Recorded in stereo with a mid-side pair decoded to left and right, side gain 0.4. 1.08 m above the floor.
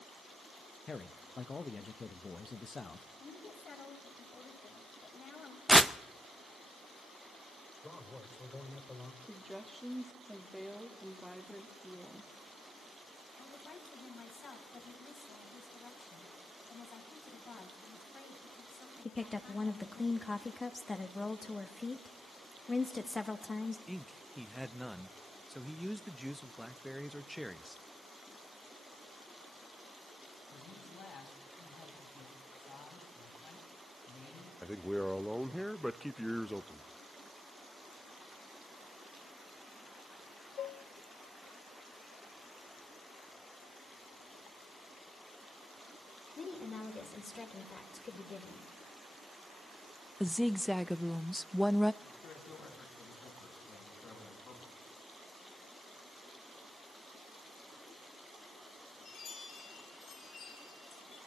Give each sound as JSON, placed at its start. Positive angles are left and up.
{"t": 0.9, "sound": "a man speaking", "azimuth_deg": 35, "distance_m": 0.8}
{"t": 3.2, "sound": "a woman speaking", "azimuth_deg": 55, "distance_m": 6.0}
{"t": 5.7, "sound": "tearing paper", "azimuth_deg": 0, "distance_m": 0.7}
{"t": 7.8, "sound": "a man speaking", "azimuth_deg": 30, "distance_m": 3.5}
{"t": 9.2, "sound": "a woman speaking", "azimuth_deg": 0, "distance_m": 2.0}
{"t": 13.4, "sound": "a woman speaking", "azimuth_deg": 65, "distance_m": 5.5}
{"t": 19.1, "sound": "a woman speaking", "azimuth_deg": 30, "distance_m": 1.7}
{"t": 23.9, "sound": "a man speaking", "azimuth_deg": 0, "distance_m": 0.9}
{"t": 30.5, "sound": "a man speaking", "azimuth_deg": 60, "distance_m": 9.0}
{"t": 34.6, "sound": "a man speaking", "azimuth_deg": 0, "distance_m": 0.9}
{"t": 40.6, "sound": "dishes clattering", "azimuth_deg": 70, "distance_m": 0.7}
{"t": 46.4, "sound": "a woman speaking", "azimuth_deg": 45, "distance_m": 4.0}
{"t": 50.2, "sound": "a woman speaking", "azimuth_deg": 5, "distance_m": 0.6}
{"t": 52.0, "sound": "a man speaking", "azimuth_deg": 65, "distance_m": 8.0}
{"t": 59.0, "sound": "a chime", "azimuth_deg": 65, "distance_m": 5.5}